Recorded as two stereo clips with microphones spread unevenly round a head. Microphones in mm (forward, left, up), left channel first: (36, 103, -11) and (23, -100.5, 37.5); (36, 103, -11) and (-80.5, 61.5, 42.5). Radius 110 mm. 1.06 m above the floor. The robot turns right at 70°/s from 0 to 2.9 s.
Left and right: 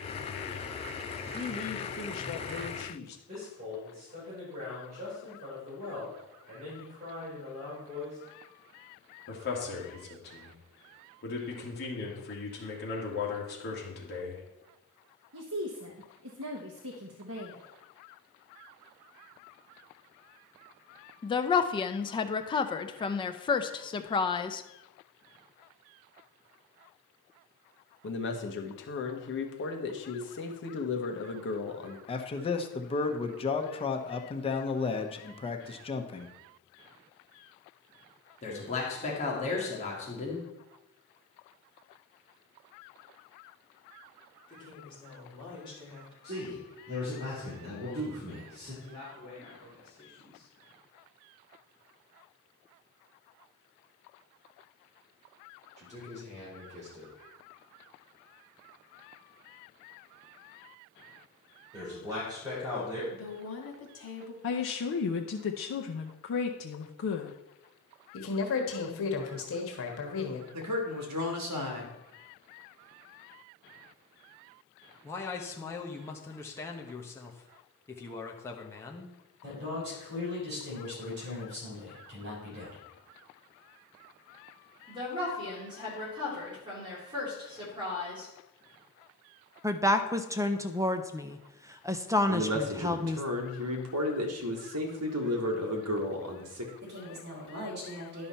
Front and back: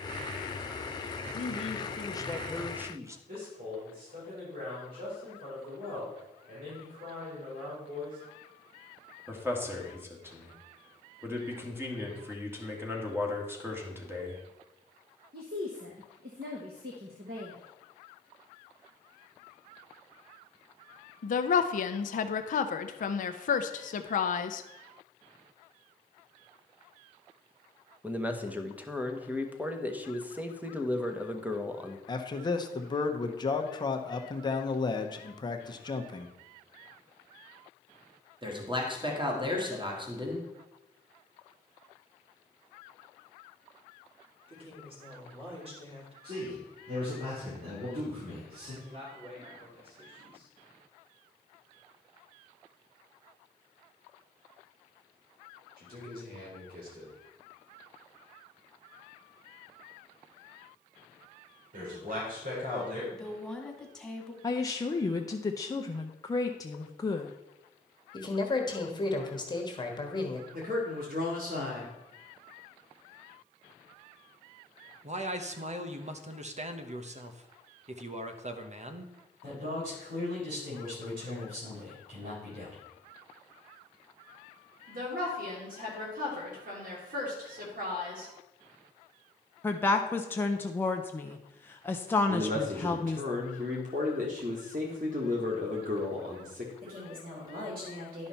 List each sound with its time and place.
1.3 s a man speaking: 15° left, 1.3 m; by 3.2 s 125° left, 1.3 m
3.3 s a man speaking: 160° right, 5 m
9.3 s a man speaking: 120° left, 2.5 m
15.3 s a woman speaking: 125° right, 0.9 m
21.2 s a woman speaking: 20° left, 0.5 m
28.0 s a man speaking: 115° left, 1.3 m
32.1 s a man speaking: 40° left, 1.0 m
38.4 s a man speaking: 145° left, 1.8 m
44.5 s a woman speaking: 155° left, 4 m
46.2 s a man speaking: 140° right, 3.5 m
48.8 s a man speaking: 155° left, 3.5 m
55.8 s a man speaking: 155° right, 4 m
61.7 s a man speaking: 170° right, 4.5 m
63.1 s a woman speaking: 100° left, 2.5 m
64.4 s a woman speaking: 75° left, 0.7 m
68.1 s a man speaking: 75° left, 1.4 m
70.5 s a man speaking: 110° right, 1.6 m
75.0 s a man speaking: 160° left, 1.0 m
79.4 s a man speaking: 140° right, 5 m
84.9 s a woman speaking: 165° right, 3 m
89.6 s a woman speaking: 10° right, 0.5 m
92.3 s a man speaking: 105° right, 1.4 m
96.8 s a woman speaking: 140° right, 3 m